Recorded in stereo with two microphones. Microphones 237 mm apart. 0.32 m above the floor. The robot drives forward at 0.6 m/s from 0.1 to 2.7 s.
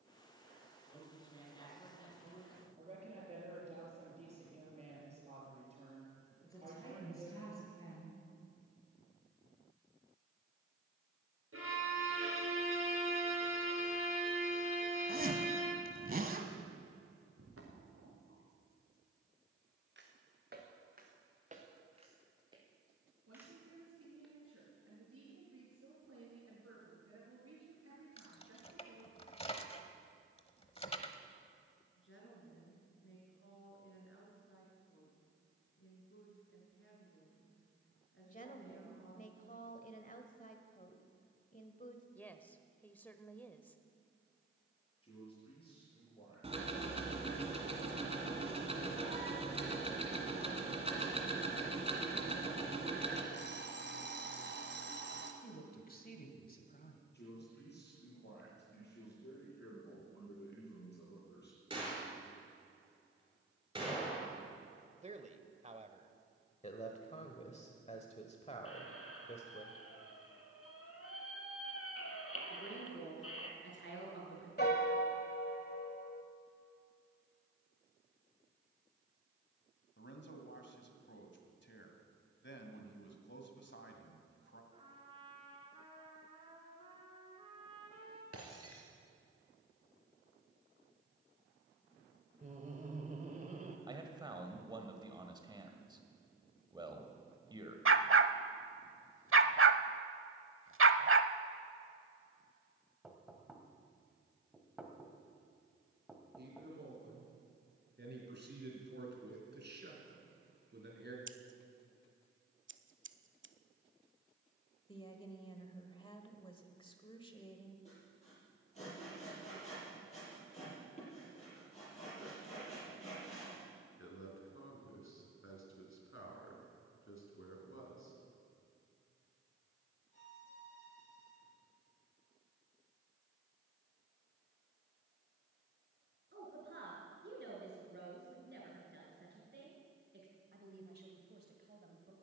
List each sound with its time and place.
0.9 s a man speaking: 15° left (ahead or behind), 5 m; by 2.7 s 20° left (ahead or behind), 4 m
2.8 s a woman speaking: 25° right (ahead or behind), 5.5 m
6.4 s a woman speaking: 15° left (ahead or behind), 6 m
11.5 s a violin: 65° right (ahead or behind), 5 m
15.1 s a zipper: 40° right (ahead or behind), 1.2 m
17.4 s footsteps: 70° right (ahead or behind), 4 m; by 24.3 s centre (ahead or behind), 3 m
23.3 s a woman speaking: 75° right (ahead or behind), 5 m
28.2 s keys jangling: 25° left (ahead or behind), 0.9 m
31.9 s a woman speaking: 55° left (ahead or behind), 5.5 m
38.2 s a woman speaking: 35° left (ahead or behind), 1.5 m
42.1 s a woman speaking: 5° left (ahead or behind), 0.9 m
45.0 s a man speaking: 25° left (ahead or behind), 6.5 m
46.4 s ticking: 25° right (ahead or behind), 2 m
53.3 s an alarm clock: 50° right (ahead or behind), 1.6 m
55.4 s a woman speaking: 40° left (ahead or behind), 2 m
57.1 s a man speaking: 45° left (ahead or behind), 7 m
61.7 s a gunshot: 20° right (ahead or behind), 5 m
65.0 s a man speaking: 30° right (ahead or behind), 1.0 m
66.6 s a man speaking: 25° left (ahead or behind), 1.2 m
68.7 s a squeak: 70° left (ahead or behind), 1.6 m
72.5 s a woman speaking: 50° left (ahead or behind), 5 m
74.6 s a piano: 40° left (ahead or behind), 1.2 m
80.0 s a man speaking: 50° left (ahead or behind), 2 m
84.7 s a trumpet: 25° right (ahead or behind), 2.5 m
88.3 s breaking glass: 80° right, 3 m
92.4 s laughter: 30° right (ahead or behind), 1.1 m
93.9 s a man speaking: 20° right (ahead or behind), 1.7 m
97.8 s a dog barking: 60° right (ahead or behind), 0.7 m
103.0 s knocking: 5° right (ahead or behind), 1.7 m
106.4 s a man speaking: 45° right (ahead or behind), 3.5 m
111.3 s scissors: 55° right (ahead or behind), 0.6 m
114.9 s a woman speaking: 20° left (ahead or behind), 1.5 m
117.8 s sawing: 25° left (ahead or behind), 7.5 m
124.0 s a man speaking: 60° left (ahead or behind), 4 m
130.1 s a violin: 30° left (ahead or behind), 6 m
136.3 s a woman speaking: 45° right (ahead or behind), 5.5 m
140.5 s a woman speaking: 45° right (ahead or behind), 1.6 m